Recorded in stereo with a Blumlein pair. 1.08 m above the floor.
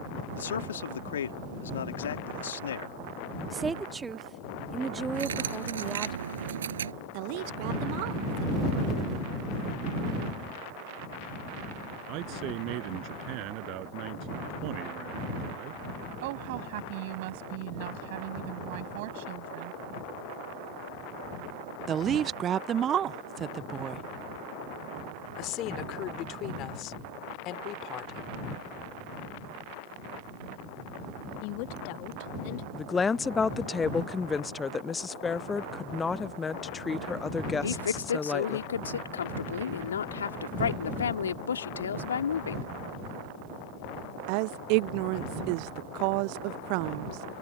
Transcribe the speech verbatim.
The surface of the crater is not exactly a snare. Say the truth in the joy of beholding the advent. The leaves grab them all. I'd say made in Japan about nineteen twenty, right? Oh, how happy you must be in not having even wife or children. The leaves grab them all, said the boy. A scene occurred between us, and we parted. You would doubt, and... The glance about the table convinced her that Missus Fairford could not have meant to treat her other guests he fixed so it lightly. So he could sit comfortably and not have to frighten the family of Bushytails by moving. As ignorance is the cause of crimes,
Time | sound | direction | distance
0.4 | a man speaking | 65° left | ?
3.5 | a woman speaking | 15° right | ?
5.1 | cutlery clinking | 65° right | ?
7.1 | a woman speaking | 45° right | ?
12.1 | a man speaking | 40° right | ?
16.2 | a woman speaking | 50° right | ?
21.9 | a woman speaking | 25° right | ?
25.4 | a woman speaking | 35° left | ?
31.4 | a woman speaking | 45° left | ?
32.7 | a woman speaking | 15° left | ?
37.6 | a woman speaking | 70° left | ?
44.3 | a woman speaking | 45° right | ?